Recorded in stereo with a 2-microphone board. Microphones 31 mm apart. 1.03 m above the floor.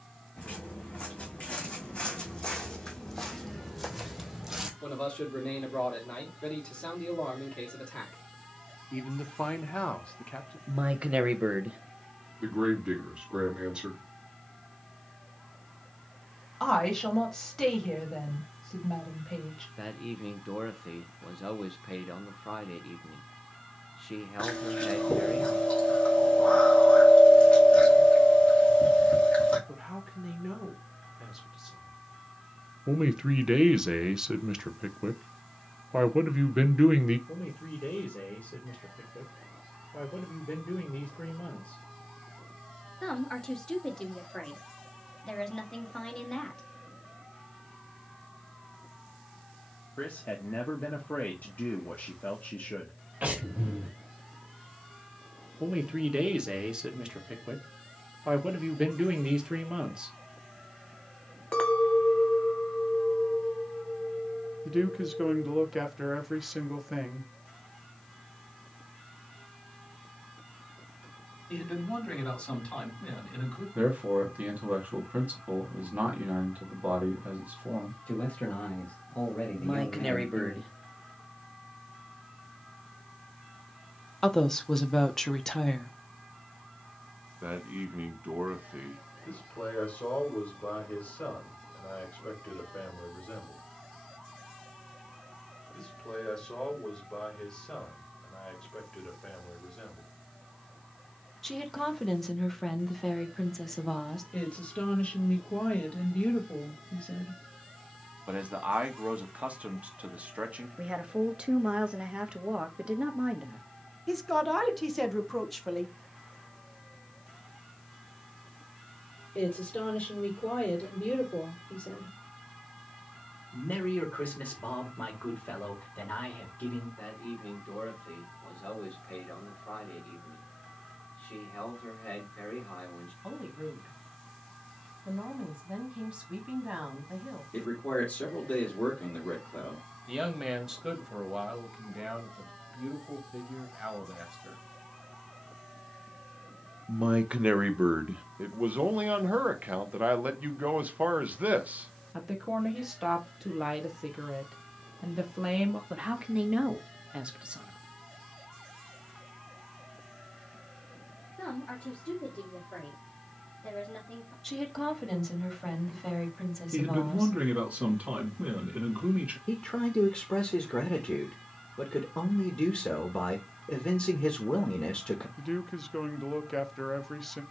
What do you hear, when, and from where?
0.4 s footsteps: 50° left (ahead or behind), 3.5 m; by 4.7 s 20° right (ahead or behind), 1.6 m
4.8 s a man speaking: 35° left (ahead or behind), 2.0 m
8.9 s a man speaking: 45° left (ahead or behind), 0.8 m
10.7 s a man speaking: 45° right (ahead or behind), 0.7 m
12.4 s a man speaking: 30° right (ahead or behind), 2 m
16.6 s a woman speaking: 15° left (ahead or behind), 1.8 m
19.8 s a man speaking: 5° left (ahead or behind), 0.5 m
24.4 s chewing: 45° left (ahead or behind), 2 m
29.7 s a man speaking: 5° right (ahead or behind), 1.1 m
32.9 s a man speaking: 20° right (ahead or behind), 0.6 m
37.3 s a man speaking: 65° left (ahead or behind), 1.4 m
43.0 s a woman speaking: 20° left (ahead or behind), 1.3 m
50.0 s a man speaking: 75° left (ahead or behind), 0.9 m
53.2 s breathing: 65° right (ahead or behind), 2.0 m
55.6 s a man speaking: 30° right (ahead or behind), 1.1 m
61.5 s a clink: 35° left (ahead or behind), 0.8 m
64.7 s a man speaking: 5° right (ahead or behind), 0.8 m
71.5 s a man speaking: 40° left (ahead or behind), 3.5 m
73.8 s a man speaking: 75° right (ahead or behind), 1.9 m
78.1 s a man speaking: 45° left (ahead or behind), 1.5 m
79.6 s a man speaking: 5° left (ahead or behind), 1.3 m
84.2 s a woman speaking: 20° left (ahead or behind), 0.7 m
87.4 s a man speaking: 65° right (ahead or behind), 1.1 m
89.2 s a man speaking: 70° left (ahead or behind), 2.5 m
95.7 s a man speaking: 30° left (ahead or behind), 2 m
101.4 s a woman speaking: 10° left (ahead or behind), 1.1 m
104.3 s a woman speaking: 45° left (ahead or behind), 1.4 m
108.3 s a man speaking: 55° right (ahead or behind), 1.1 m
110.8 s a woman speaking: 35° right (ahead or behind), 0.9 m
114.1 s a woman speaking: 5° left (ahead or behind), 0.9 m
119.3 s a woman speaking: 55° left (ahead or behind), 3.5 m
123.5 s a man speaking: 65° left (ahead or behind), 2.5 m
127.0 s a man speaking: 55° left (ahead or behind), 3 m
133.2 s a woman speaking: 45° right (ahead or behind), 1.5 m
137.5 s a man speaking: 50° left (ahead or behind), 2.5 m
140.1 s a man speaking: 15° right (ahead or behind), 1.4 m
146.9 s a man speaking: 40° right (ahead or behind), 0.7 m
148.4 s a man speaking: 60° right (ahead or behind), 0.8 m
152.1 s a woman speaking: 10° right (ahead or behind), 0.7 m
155.9 s a man speaking: 35° right (ahead or behind), 0.9 m
161.4 s a woman speaking: 60° left (ahead or behind), 1.8 m
164.4 s a woman speaking: 10° left (ahead or behind), 1.6 m
166.7 s a man speaking: 65° right (ahead or behind), 1.8 m
169.5 s a man speaking: 40° left (ahead or behind), 0.8 m
175.4 s a man speaking: 10° left (ahead or behind), 0.6 m